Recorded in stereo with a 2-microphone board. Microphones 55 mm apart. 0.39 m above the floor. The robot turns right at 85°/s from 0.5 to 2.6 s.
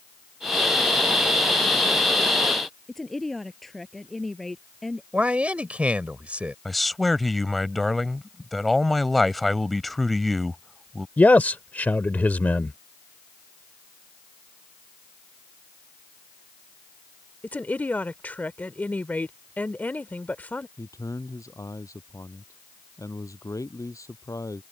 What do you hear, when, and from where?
2.9 s a woman speaking: 5° left (ahead or behind)
5.1 s a man speaking: 25° right (ahead or behind)
6.7 s a man speaking: centre (ahead or behind)
11.2 s a man speaking: 30° left (ahead or behind)
17.4 s a woman speaking: 30° left (ahead or behind)
20.8 s a man speaking: 80° left